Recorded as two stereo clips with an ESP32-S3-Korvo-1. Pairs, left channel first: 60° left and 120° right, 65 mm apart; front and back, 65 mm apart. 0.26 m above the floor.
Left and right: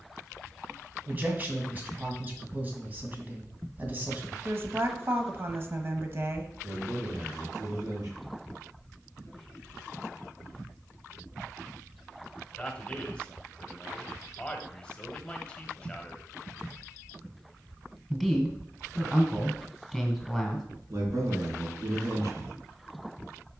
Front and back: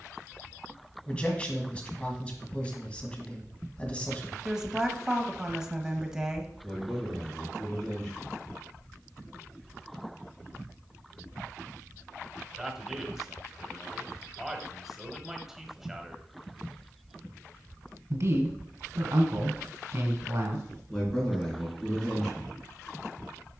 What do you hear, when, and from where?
1.1 s a man speaking: 65° right, 1.9 m
4.5 s a woman speaking: 110° right, 1.1 m
6.6 s a man speaking: 85° right, 4 m
12.6 s a man speaking: 105° left, 1.1 m
18.1 s a man speaking: 155° left, 1.7 m
20.9 s a man speaking: 85° right, 3.5 m